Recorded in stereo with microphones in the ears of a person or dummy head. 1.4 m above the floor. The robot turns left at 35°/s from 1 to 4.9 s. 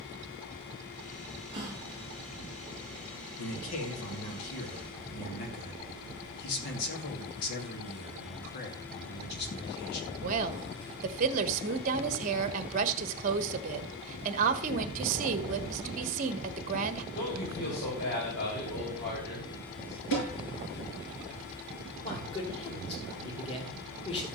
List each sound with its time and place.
1.5 s a gasp: 35° right (ahead or behind), 3 m; by 1.8 s 25° right (ahead or behind), 3 m
3.4 s a man speaking: 115° left, 2.5 m; by 10.1 s 60° left, 2.5 m
10.2 s a woman speaking: 45° right (ahead or behind), 1.3 m
17.1 s a man speaking: 55° left (ahead or behind), 5.5 m
20.1 s a snare drum: 65° left (ahead or behind), 6 m
22.0 s a man speaking: 30° left (ahead or behind), 3 m